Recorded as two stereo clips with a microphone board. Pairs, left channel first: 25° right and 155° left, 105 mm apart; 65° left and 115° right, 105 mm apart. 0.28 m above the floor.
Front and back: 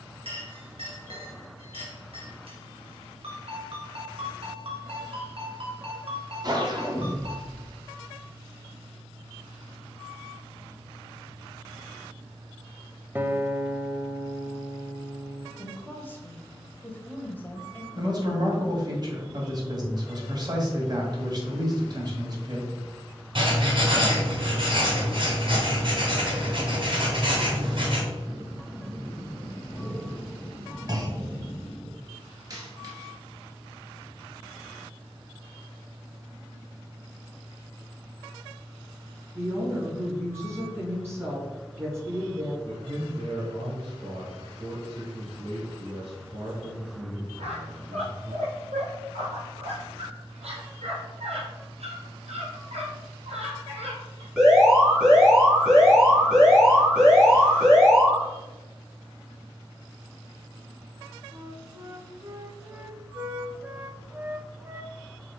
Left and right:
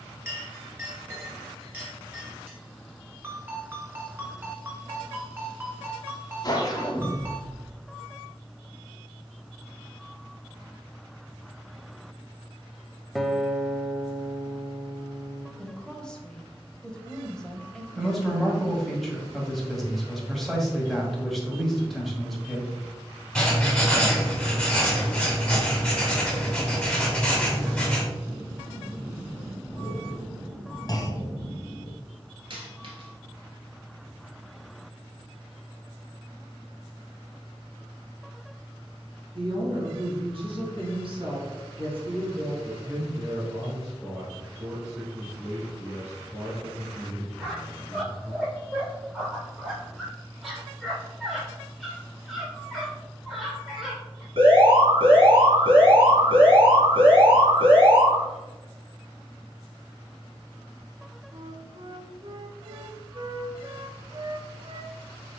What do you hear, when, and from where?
0.2 s a clink: straight behind, 3 m
3.2 s a ringtone: straight behind, 2.0 m
6.4 s a whoosh: 115° left, 1.4 m
13.2 s a guitar: 160° left, 0.6 m
15.6 s a woman speaking: straight ahead, 0.9 m
17.9 s a man speaking: 155° left, 1.8 m
23.4 s writing: 150° left, 2 m
28.3 s breathing: 95° right, 1.4 m
30.9 s a clunk: 115° left, 0.9 m
32.5 s a dropped coin: 150° right, 2 m
39.4 s a woman speaking: 140° right, 3 m
42.6 s a man speaking: 175° left, 2.5 m
47.4 s a squeak: 165° left, 1.9 m
54.4 s an alarm: 125° right, 3 m
61.3 s a flute: 145° right, 0.5 m